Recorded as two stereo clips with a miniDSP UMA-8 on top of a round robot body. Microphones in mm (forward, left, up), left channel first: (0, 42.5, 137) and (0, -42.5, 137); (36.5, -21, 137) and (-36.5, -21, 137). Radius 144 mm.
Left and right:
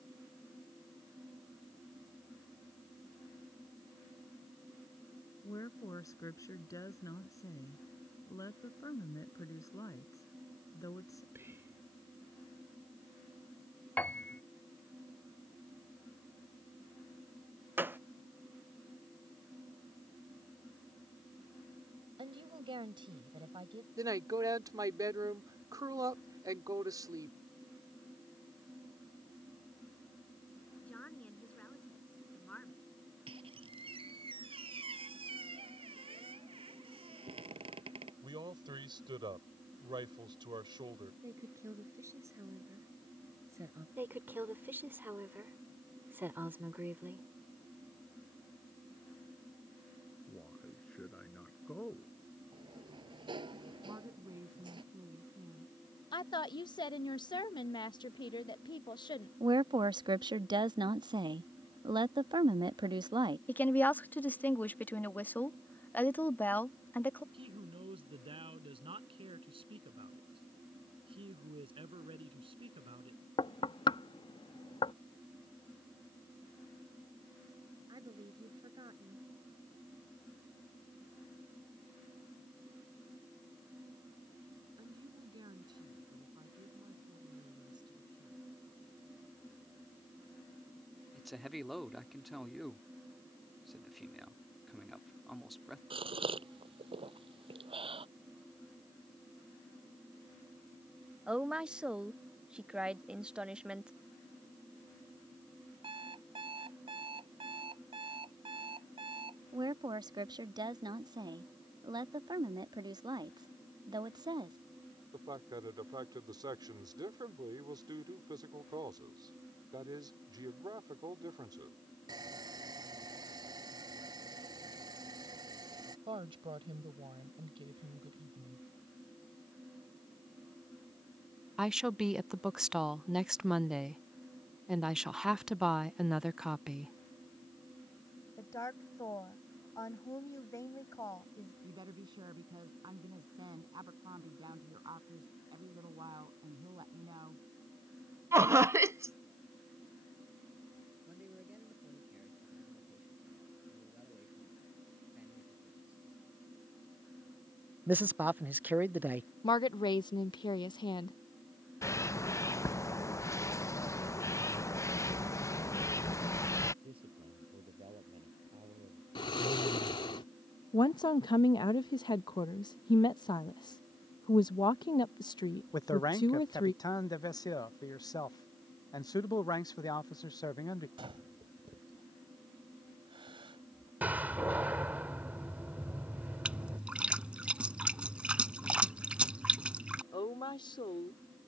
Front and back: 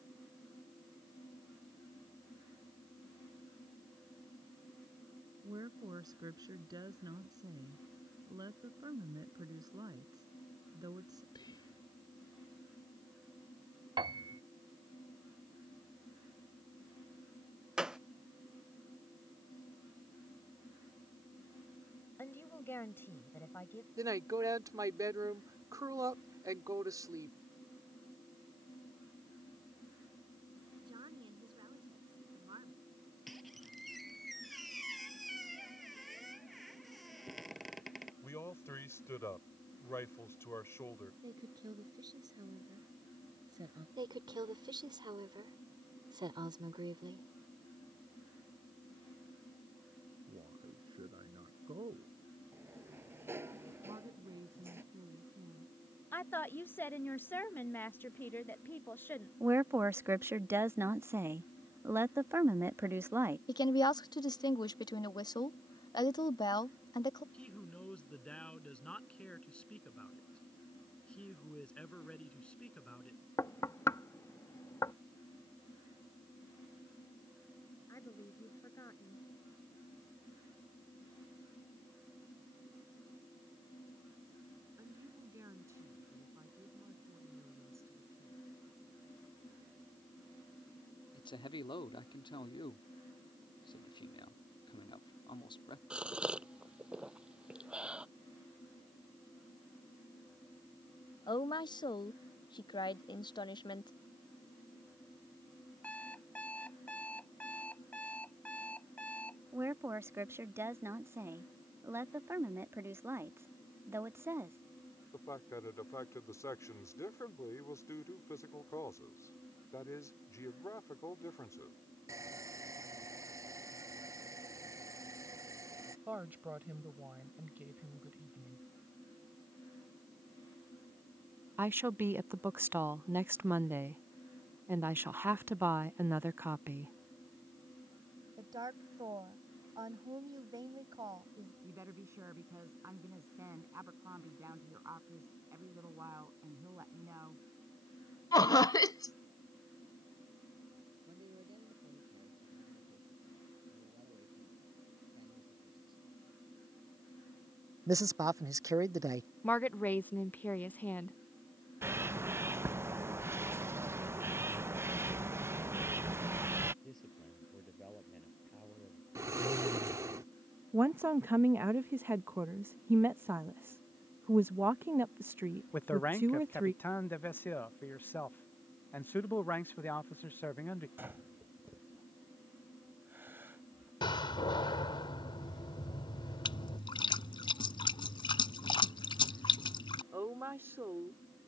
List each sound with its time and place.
5.4 s a woman speaking: 140° left
11.3 s whispering: 30° right
14.0 s a piano: 160° left
17.8 s a gunshot: 110° right
22.2 s a woman speaking: 60° right
24.0 s a woman speaking: 140° right
30.8 s a woman speaking: 165° left
33.3 s a squeak: 90° right
38.2 s a man speaking: 55° right
41.2 s a woman speaking: 145° right
44.0 s a woman speaking: 160° right
50.3 s a man speaking: 170° left
52.5 s a sliding door: 120° right
53.8 s a woman speaking: 150° right
56.1 s a woman speaking: 60° left
59.4 s a woman speaking: 120° right
63.5 s a woman speaking: 20° left
67.3 s a man speaking: 75° right
73.4 s knocking: 60° left
77.9 s a woman speaking: 50° right
84.8 s a woman speaking: 130° right
91.1 s a man speaking: straight ahead
95.9 s a gasp: 105° right
101.3 s a woman speaking: 10° right
105.8 s an alarm clock: 75° right
109.5 s a woman speaking: 125° right
115.1 s a man speaking: 50° right
122.1 s sawing: 135° right
126.1 s a woman speaking: 115° right
131.6 s a woman speaking: 165° right
138.4 s a woman speaking: 145° left
141.6 s a woman speaking: 125° right
148.3 s laughter: 35° right
151.1 s a man speaking: 165° right
157.9 s a man speaking: 155° right
159.4 s a woman speaking: 65° left
161.8 s a bird: 135° left
166.8 s a man speaking: 85° right
169.2 s snoring: 125° left
170.7 s a woman speaking: 120° left
175.7 s a man speaking: 60° left
181.0 s breathing: 115° right
184.0 s a door slam: 20° right
186.4 s a splash: 10° right
190.1 s a woman speaking: 120° left